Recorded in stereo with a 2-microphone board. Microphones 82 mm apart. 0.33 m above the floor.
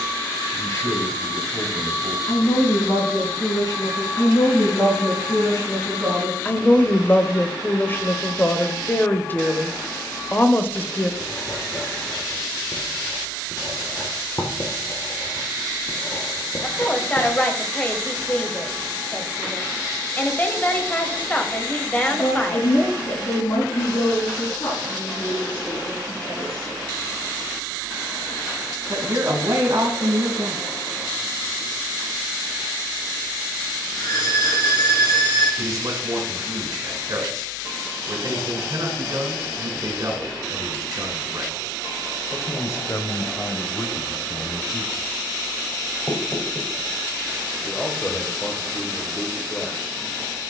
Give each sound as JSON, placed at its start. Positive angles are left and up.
{"t": 0.5, "sound": "a man speaking", "side_deg": 35, "distance_m": 2.0}
{"t": 2.3, "sound": "a woman speaking", "side_deg": 70, "distance_m": 3.5}
{"t": 4.2, "sound": "a woman speaking", "side_deg": 50, "distance_m": 4.0}
{"t": 6.5, "sound": "a woman speaking", "side_deg": 25, "distance_m": 1.1}
{"t": 11.2, "sound": "writing", "side_deg": 40, "distance_m": 2.5}
{"t": 16.6, "sound": "a woman speaking", "side_deg": 20, "distance_m": 1.5}
{"t": 22.1, "sound": "a woman speaking", "side_deg": 75, "distance_m": 5.5}
{"t": 28.9, "sound": "a woman speaking", "side_deg": -45, "distance_m": 3.0}
{"t": 34.0, "sound": "a violin", "side_deg": 70, "distance_m": 5.0}
{"t": 35.6, "sound": "a man speaking", "side_deg": -50, "distance_m": 3.0}
{"t": 42.3, "sound": "a man speaking", "side_deg": 35, "distance_m": 1.1}
{"t": 46.1, "sound": "knocking", "side_deg": 35, "distance_m": 1.6}
{"t": 47.6, "sound": "a man speaking", "side_deg": 20, "distance_m": 1.7}